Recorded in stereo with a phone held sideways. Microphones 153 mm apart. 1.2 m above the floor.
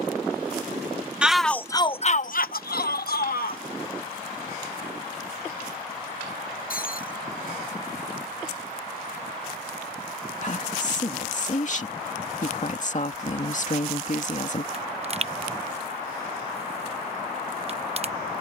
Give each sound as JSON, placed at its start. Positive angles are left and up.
{"t": 1.2, "sound": "a shout", "side_deg": -5}
{"t": 6.7, "sound": "breaking glass", "side_deg": 65}
{"t": 10.4, "sound": "a woman speaking", "side_deg": 50}
{"t": 14.7, "sound": "a pop", "side_deg": -40}